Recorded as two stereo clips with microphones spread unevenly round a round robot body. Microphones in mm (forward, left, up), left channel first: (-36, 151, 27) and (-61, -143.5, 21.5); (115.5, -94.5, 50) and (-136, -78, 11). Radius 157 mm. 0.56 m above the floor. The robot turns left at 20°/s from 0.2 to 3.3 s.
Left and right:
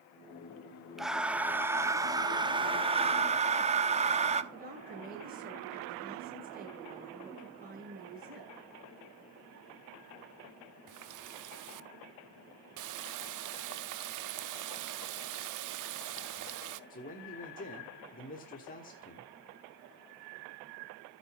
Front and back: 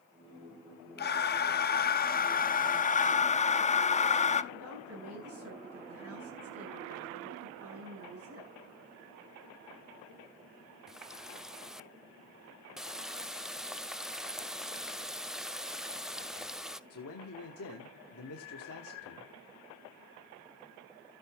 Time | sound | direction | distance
1.0 | breathing | 10° right | 0.8 m
4.5 | a woman speaking | 155° right | 9.5 m
10.9 | a running tap | 100° right | 0.8 m
16.9 | a man speaking | 25° left | 1.4 m